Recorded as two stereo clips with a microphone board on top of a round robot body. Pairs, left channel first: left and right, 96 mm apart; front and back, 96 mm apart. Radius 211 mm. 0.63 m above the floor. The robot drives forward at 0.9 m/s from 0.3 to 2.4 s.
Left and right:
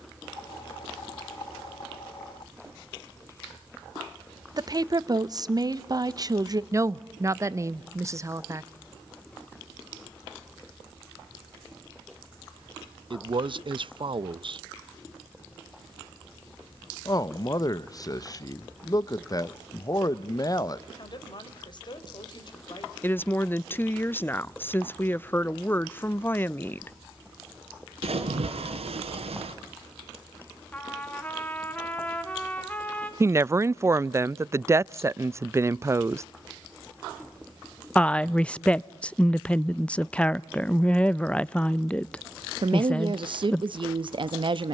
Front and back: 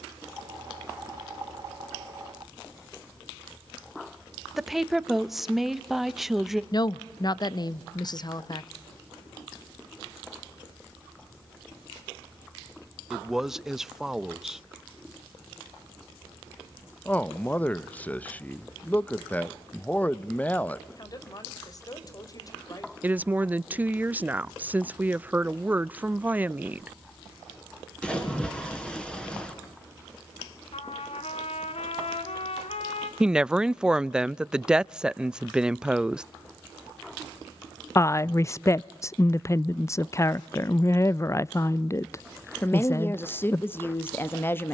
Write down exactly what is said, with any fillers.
The paper boats made by children. No, not that name, Missus Halifax. It was as follows. Oh, Mother, says she, look at that horrid mallet. It is more than two years now since we have heard a word from Viamede. He never informed them that the death sentence had been imposed. I respect independence of character wherever I find it. For many years, a suit was used as a measurement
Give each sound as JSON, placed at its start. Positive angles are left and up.
{"t": 4.6, "sound": "a woman speaking", "azimuth_deg": -95, "distance_m": 1.4}
{"t": 6.7, "sound": "a woman speaking", "azimuth_deg": -35, "distance_m": 1.0}
{"t": 13.1, "sound": "a man speaking", "azimuth_deg": -95, "distance_m": 0.8}
{"t": 17.1, "sound": "a man speaking", "azimuth_deg": 65, "distance_m": 1.1}
{"t": 21.0, "sound": "a woman speaking", "azimuth_deg": 50, "distance_m": 3.5}
{"t": 23.0, "sound": "a woman speaking", "azimuth_deg": 130, "distance_m": 0.6}
{"t": 28.0, "sound": "a splash", "azimuth_deg": -80, "distance_m": 2.5}
{"t": 30.7, "sound": "a trumpet", "azimuth_deg": 15, "distance_m": 2.0}
{"t": 33.2, "sound": "a woman speaking", "azimuth_deg": -105, "distance_m": 0.5}
{"t": 38.0, "sound": "a woman speaking", "azimuth_deg": 20, "distance_m": 0.6}
{"t": 42.6, "sound": "a woman speaking", "azimuth_deg": -65, "distance_m": 1.0}